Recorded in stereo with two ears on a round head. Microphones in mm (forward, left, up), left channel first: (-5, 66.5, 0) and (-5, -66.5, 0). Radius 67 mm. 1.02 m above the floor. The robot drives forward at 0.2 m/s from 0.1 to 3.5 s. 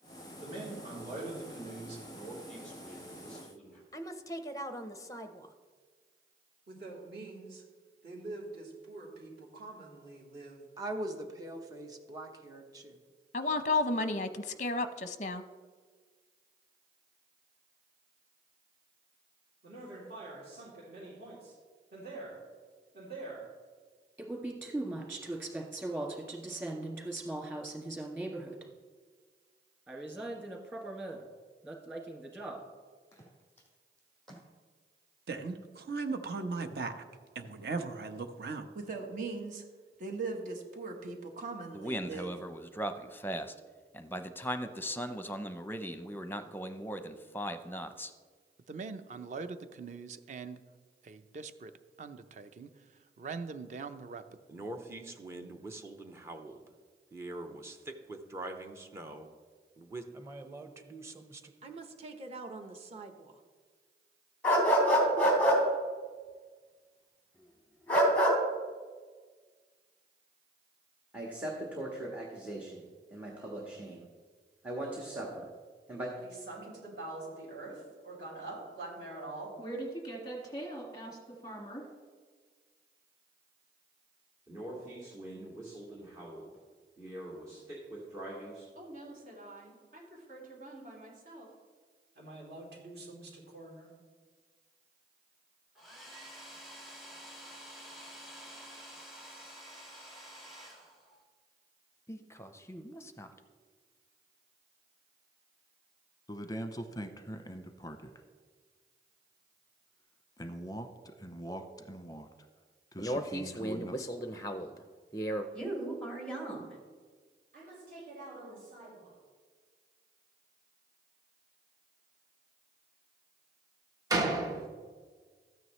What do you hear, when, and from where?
0.3 s a man speaking: 55° right (ahead or behind), 3.5 m; by 2.0 s 50° right (ahead or behind), 3.5 m
2.1 s a man speaking: 5° left (ahead or behind), 3.5 m
3.9 s a woman speaking: 20° left (ahead or behind), 0.7 m
6.7 s a woman speaking: 65° right (ahead or behind), 3 m
10.8 s a woman speaking: 25° right (ahead or behind), 1.1 m
13.3 s a woman speaking: 50° left (ahead or behind), 0.6 m
19.6 s a man speaking: 80° right, 3 m
24.2 s a woman speaking: 15° right (ahead or behind), 2 m
29.9 s a man speaking: 10° right (ahead or behind), 1.7 m
33.1 s footsteps: 20° left (ahead or behind), 3 m; by 34.4 s centre (ahead or behind), 2.5 m
35.3 s a woman speaking: 75° right (ahead or behind), 0.9 m
38.8 s a woman speaking: 55° right (ahead or behind), 1.2 m
41.7 s a man speaking: 15° left (ahead or behind), 0.5 m
48.6 s a man speaking: 50° right (ahead or behind), 0.6 m
54.5 s a man speaking: 20° right (ahead or behind), 0.8 m
60.1 s a man speaking: 20° right (ahead or behind), 0.8 m
61.6 s a woman speaking: 40° right (ahead or behind), 1.0 m
64.4 s a dog barking: 10° left (ahead or behind), 3 m
71.1 s a man speaking: 10° right (ahead or behind), 1.4 m
76.2 s a woman speaking: 80° right, 5 m
79.6 s a woman speaking: 25° left (ahead or behind), 2 m
84.5 s a man speaking: 20° right (ahead or behind), 2.5 m
88.8 s a woman speaking: 55° right (ahead or behind), 3 m
92.2 s a man speaking: 75° right (ahead or behind), 3 m
95.8 s a hair dryer: centre (ahead or behind), 2 m
102.1 s a man speaking: 20° left (ahead or behind), 0.6 m
106.3 s a man speaking: 25° left (ahead or behind), 0.7 m
113.0 s a man speaking: 20° left (ahead or behind), 0.5 m
115.5 s a woman speaking: 5° left (ahead or behind), 3 m
117.5 s a woman speaking: 65° right (ahead or behind), 5 m
124.1 s a door slam: 25° right (ahead or behind), 1.1 m